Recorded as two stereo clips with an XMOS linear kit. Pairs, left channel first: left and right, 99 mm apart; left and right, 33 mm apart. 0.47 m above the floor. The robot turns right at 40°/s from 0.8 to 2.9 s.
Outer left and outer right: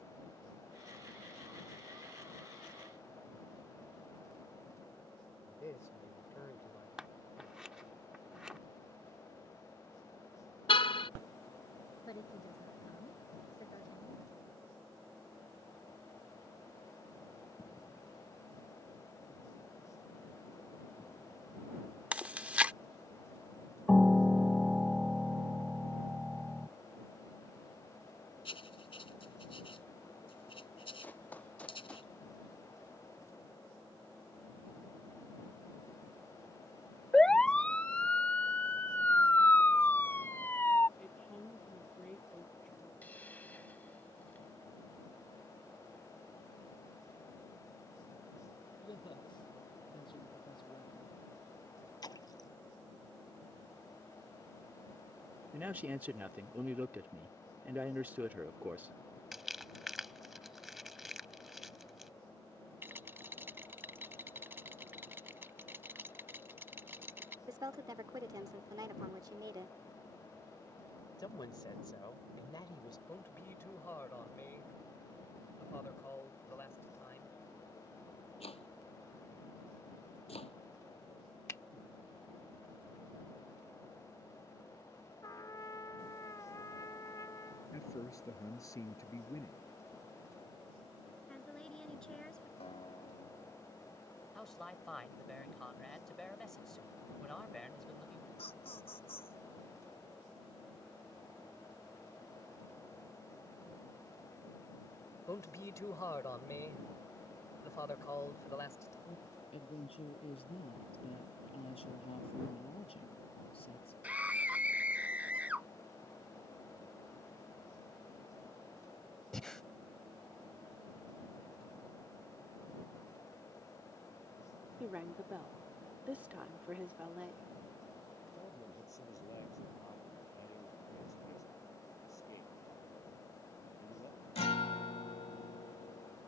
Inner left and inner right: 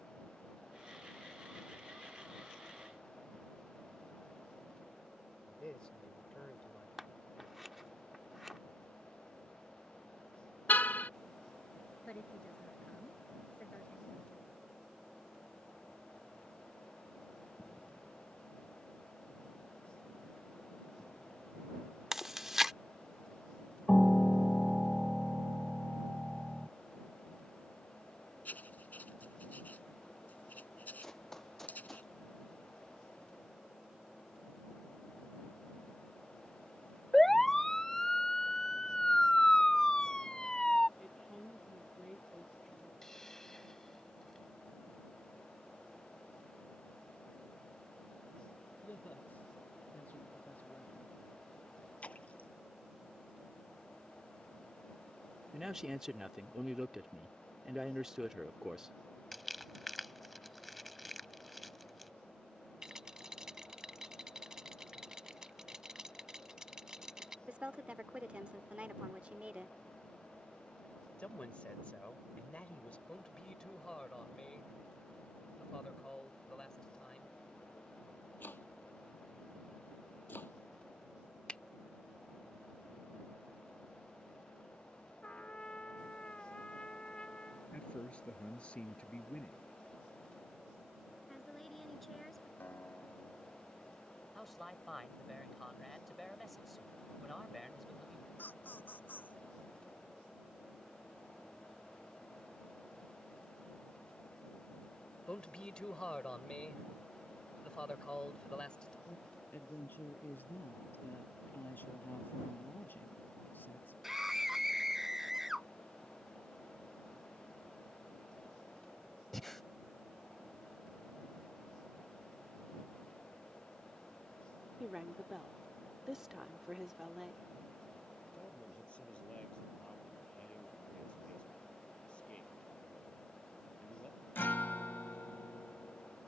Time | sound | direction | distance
5.5 | a man speaking | 30° left (ahead or behind) | ?
7.0 | scissors | 5° right (ahead or behind) | ?
10.7 | a car horn | 60° left (ahead or behind) | ?
12.0 | a woman speaking | 45° left (ahead or behind) | ?
17.6 | footsteps | 45° left (ahead or behind) | ?
22.1 | chewing | 15° right (ahead or behind) | ?
23.9 | a piano | 5° right (ahead or behind) | ?
28.4 | writing | 60° left (ahead or behind) | ?
31.0 | running footsteps | 15° left (ahead or behind) | ?
37.1 | a siren | 10° left (ahead or behind) | ?
41.0 | a woman speaking | 5° left (ahead or behind) | ?
43.0 | a hiss | 15° left (ahead or behind) | ?
48.8 | a man speaking | 50° left (ahead or behind) | ?
52.0 | a splash | 40° left (ahead or behind) | ?
55.5 | a man speaking | 20° right (ahead or behind) | ?
59.3 | crumpling | centre (ahead or behind) | ?
62.8 | a rattle | 20° right (ahead or behind) | ?
67.5 | a woman speaking | 40° right (ahead or behind) | ?
71.2 | a woman speaking | 45° left (ahead or behind) | ?
73.1 | a man speaking | 25° left (ahead or behind) | ?
78.4 | chopping | 85° left | ?
81.5 | a finger snap | 30° left (ahead or behind) | ?
85.2 | a trumpet | 40° left (ahead or behind) | ?
87.7 | a man speaking | 35° left (ahead or behind) | ?
91.3 | a woman speaking | 5° left (ahead or behind) | ?
92.6 | a guitar | 80° left | ?
94.3 | a man speaking | 5° left (ahead or behind) | ?
98.4 | laughter | 75° left (ahead or behind) | ?
105.3 | a man speaking | 30° left (ahead or behind) | ?
109.1 | a woman speaking | 75° left (ahead or behind) | ?
114.0 | a scream | 15° right (ahead or behind) | ?
119.3 | breathing | 5° left (ahead or behind) | ?
124.8 | a woman speaking | 15° right (ahead or behind) | ?
128.4 | a man speaking | 35° left (ahead or behind) | ?
134.3 | a guitar | 85° left | ?